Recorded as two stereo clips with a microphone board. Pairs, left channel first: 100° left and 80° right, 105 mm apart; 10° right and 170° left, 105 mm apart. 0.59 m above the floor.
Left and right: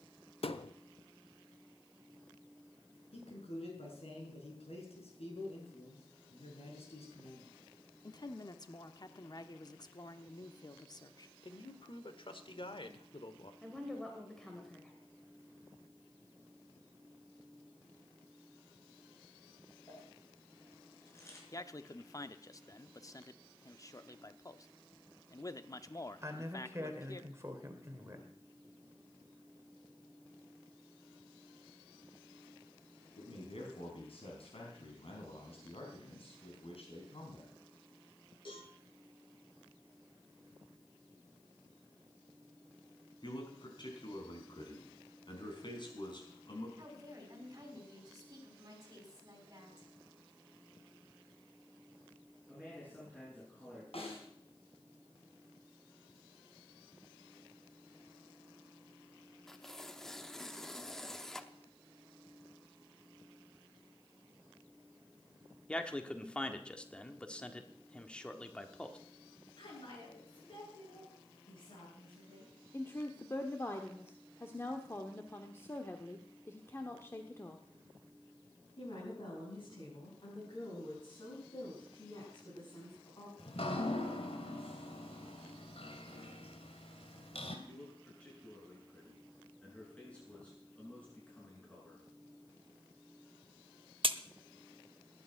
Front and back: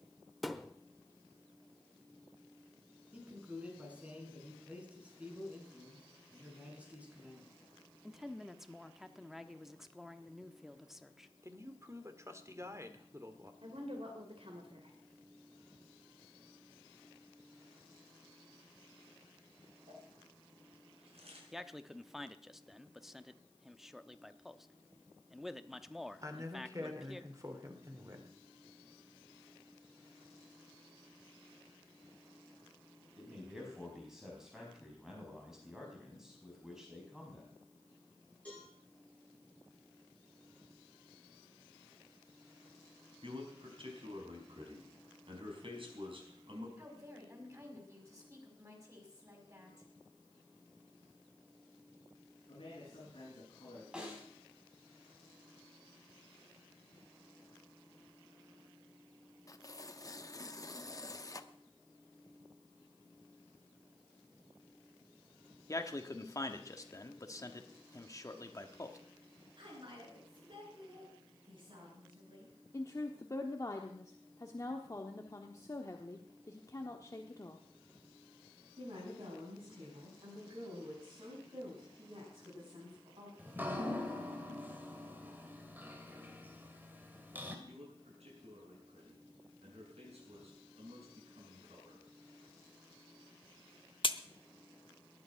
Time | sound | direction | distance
0.4 | a thud | 80° left | 0.8 m
3.1 | a man speaking | 95° left | 5.5 m
8.0 | a woman speaking | 85° left | 1.0 m
11.4 | a man speaking | 110° left | 1.6 m
13.6 | a woman speaking | 175° right | 2.5 m
19.9 | crumpling | 160° left | 5 m
21.5 | a man speaking | 85° left | 0.8 m
26.2 | a man speaking | 135° right | 2.5 m
33.2 | a man speaking | 85° left | 4.5 m
38.5 | a cowbell | 70° left | 9.5 m
43.2 | a man speaking | 140° left | 4.5 m
46.8 | a woman speaking | 135° right | 5 m
52.5 | a man speaking | 30° left | 6.5 m
53.9 | a snare drum | 90° left | 5 m
59.5 | tearing paper | 20° left | 0.8 m
65.7 | a man speaking | 25° left | 1.5 m
69.6 | a woman speaking | 135° left | 7.5 m
72.7 | a woman speaking | 40° left | 1.2 m
78.8 | a woman speaking | 140° left | 6 m
83.4 | dripping | 100° left | 2.5 m
87.7 | a man speaking | 175° left | 8 m
94.0 | a crack | 45° right | 0.9 m